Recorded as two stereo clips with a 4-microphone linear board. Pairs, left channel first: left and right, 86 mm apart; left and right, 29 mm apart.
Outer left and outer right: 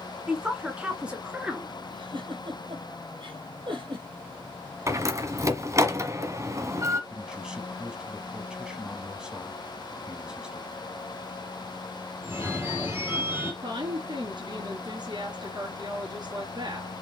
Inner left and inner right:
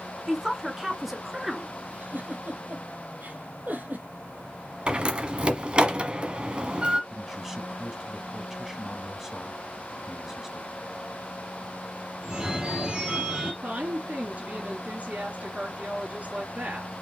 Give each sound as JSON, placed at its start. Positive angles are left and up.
{"t": 0.3, "sound": "a woman speaking", "side_deg": -10, "distance_m": 1.8}
{"t": 1.9, "sound": "a giggle", "side_deg": -75, "distance_m": 2.5}
{"t": 4.9, "sound": "a door slam", "side_deg": -35, "distance_m": 1.4}
{"t": 7.1, "sound": "a man speaking", "side_deg": -10, "distance_m": 1.3}
{"t": 12.2, "sound": "a phone ringing", "side_deg": -30, "distance_m": 3.5}
{"t": 13.6, "sound": "a woman speaking", "side_deg": -60, "distance_m": 3.5}